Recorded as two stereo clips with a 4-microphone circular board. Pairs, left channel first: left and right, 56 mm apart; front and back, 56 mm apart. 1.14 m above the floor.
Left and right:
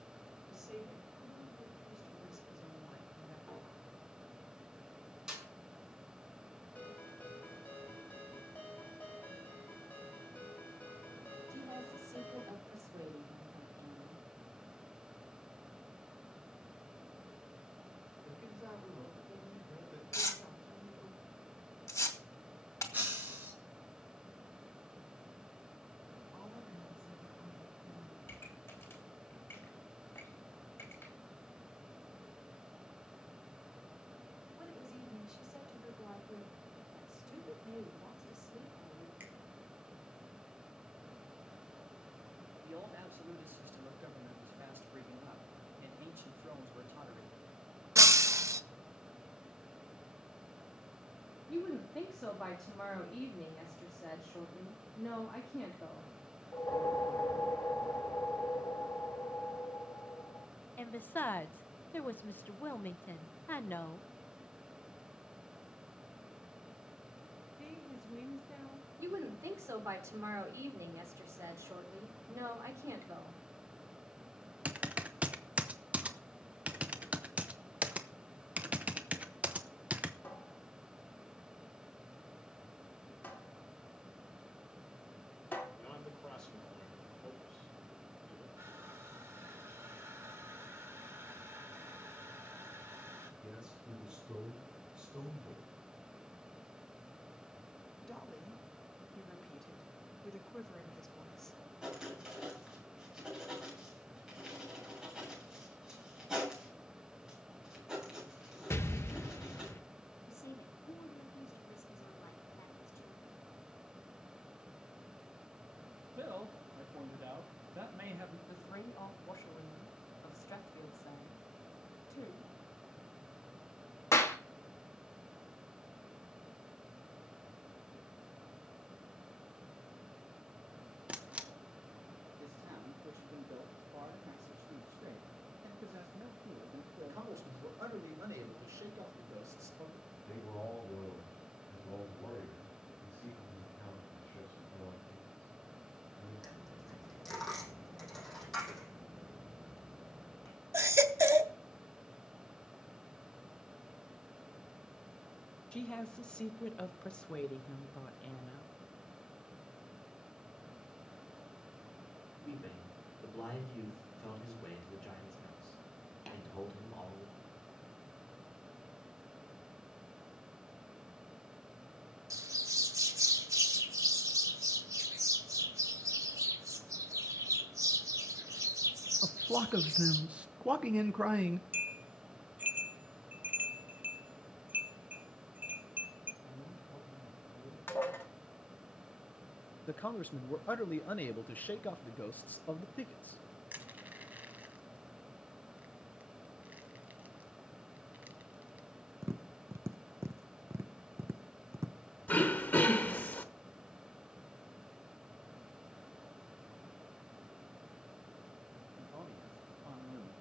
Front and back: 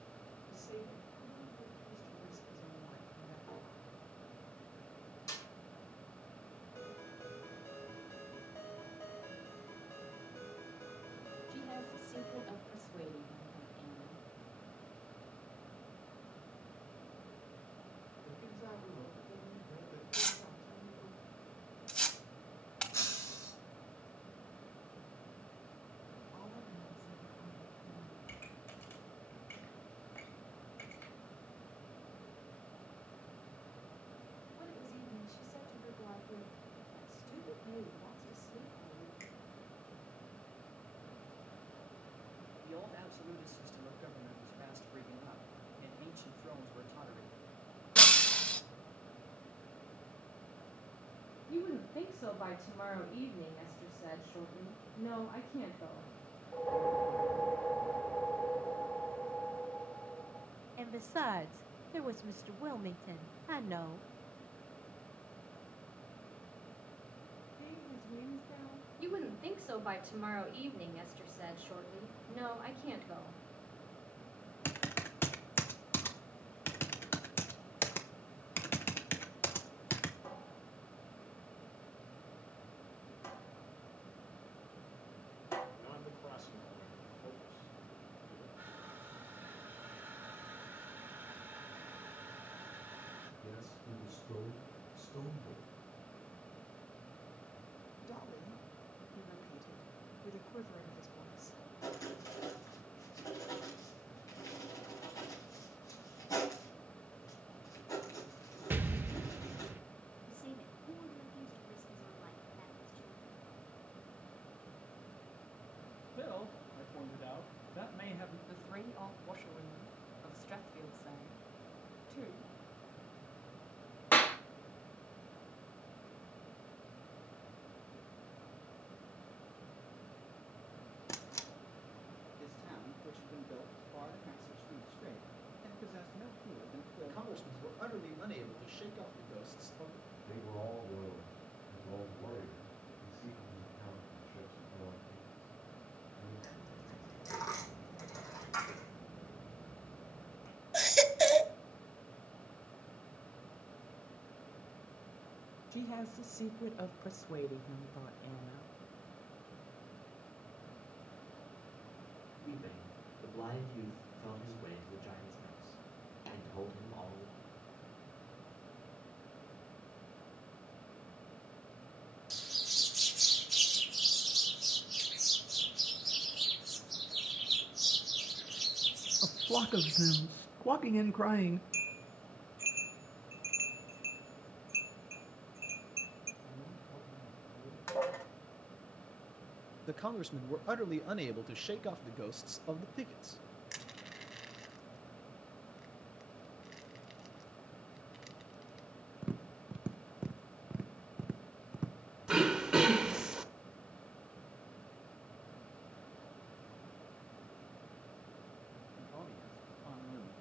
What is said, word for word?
Secret of persuading him, Annie. When it was evening, she said to her bridegroom, "That stupid maid wants to sleep already." The old absolutist system of government was fast breaking up, and ancient thrones were tottering. "You wouldn't think so by tomorrow evening," Esther said shortly. "No, I can't go." And besides, there was Mister Wilmington, I know. "See, his wind fell." "You wouldn't think so by tomorrow evening," Esther said shortly. "No, I can't go." Beyond the crossing point were hopes. Yes, he was stone, stone dead. "Darling," he repeated, with a quiver in his voice. To say that who would refuse to risk his own life in that of his children? "Phil," I pointed out, "that may have..." The three old washerwomen of Stratfield say, two. This town, which had been built to bar the passage through the strait, had possessed no fewer than twelve... The Cumbersons were utterly unable to shake off the ghosts of the... They were all royalists, as well as warriors, who seated in the counter of the ships of Hill on Thames. With... She has the secret of persuading him, thought Anna. Weeping, the blithe youth felt his way to the giant's house, and told him all of it. A flock of them, squawking and crying. The congressmen were utterly unable to shake off the ghosts of the pickets. The audience, upon learning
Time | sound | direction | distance
0.5 | a woman speaking | 10° right | 4.5 m
3.5 | a clink | 10° right | 6 m
5.3 | a snare drum | 10° right | 6.5 m
6.8 | a ringtone | 30° left | 4 m
11.5 | a woman speaking | 90° right | 3.5 m
18.2 | a woman speaking | 10° right | 4 m
20.1 | tearing paper | 70° left | 2 m
22.9 | breaking glass | 35° right | 5 m
26.3 | a woman speaking | 15° right | 7 m
28.2 | a pop | 45° left | 3.5 m
34.6 | a woman speaking | 10° right | 4 m
39.2 | a finger snap | 35° right | 3 m
42.6 | a man speaking | 140° right | 2.5 m
48.0 | breaking glass | 70° right | 0.6 m
51.5 | a woman speaking | 5° left | 2.5 m
56.5 | a whoosh | 70° left | 1.7 m
60.8 | a woman speaking | 140° left | 0.7 m
67.6 | a woman speaking | 5° right | 1.0 m
69.0 | a woman speaking | 115° right | 3 m
74.7 | typing on a keyboard | 35° right | 0.9 m
80.2 | a cupboard door | 35° left | 3.5 m
85.8 | a man speaking | 15° left | 3.5 m
88.6 | crushing | 125° right | 2 m
93.4 | a man speaking | 15° right | 3.5 m
98.0 | a woman speaking | 5° left | 1.4 m
101.8 | writing | 10° right | 7.5 m
108.7 | an explosion | 125° left | 1.0 m
110.3 | a woman speaking | 65° left | 2.5 m
116.2 | a man speaking | 45° right | 2 m
118.5 | a woman speaking | 80° left | 1.7 m
124.1 | a clap | 55° left | 1.6 m
131.1 | a camera shutter | 25° right | 1.0 m
132.4 | a man speaking | 100° right | 1.2 m
137.0 | a man speaking | 105° right | 3.5 m
140.2 | a man speaking | 20° left | 5.5 m
146.4 | a dropped coin | 5° left | 5.5 m
150.7 | a baby crying | 95° right | 0.9 m
155.7 | a woman speaking | 20° left | 1.1 m
162.4 | a man speaking | 15° left | 4 m
166.3 | tapping | 5° left | 4.5 m
172.3 | a bird | 90° right | 1.3 m
179.2 | a man speaking | 35° right | 0.9 m
181.7 | a bell | 145° right | 0.5 m
186.4 | a man speaking | 5° left | 8 m
187.9 | dishes clattering | 40° left | 1.5 m
189.9 | a man speaking | 105° left | 0.6 m
193.7 | crushing | 105° right | 1.1 m
199.2 | tapping | 110° right | 0.8 m
202.3 | throat clearing | 110° left | 0.9 m
209.0 | a man speaking | 65° right | 0.9 m